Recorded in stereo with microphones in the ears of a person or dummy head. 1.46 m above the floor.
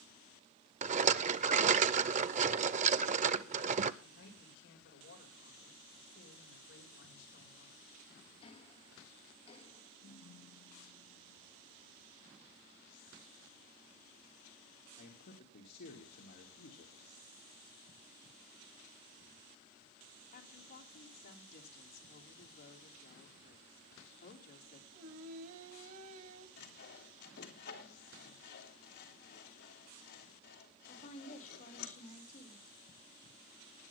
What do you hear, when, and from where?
0.8 s a rattle: 35° right (ahead or behind), 0.6 m
4.0 s a man speaking: 70° left (ahead or behind), 5.5 m
8.4 s ticking: 35° left (ahead or behind), 2.5 m
10.0 s a ringtone: 80° left, 6.5 m
15.0 s a man speaking: 65° left (ahead or behind), 3 m
20.3 s a woman speaking: 55° left (ahead or behind), 3.5 m
24.9 s singing: 60° right (ahead or behind), 1.5 m
26.6 s sawing: 60° left (ahead or behind), 3 m
30.9 s a woman speaking: 40° left (ahead or behind), 6 m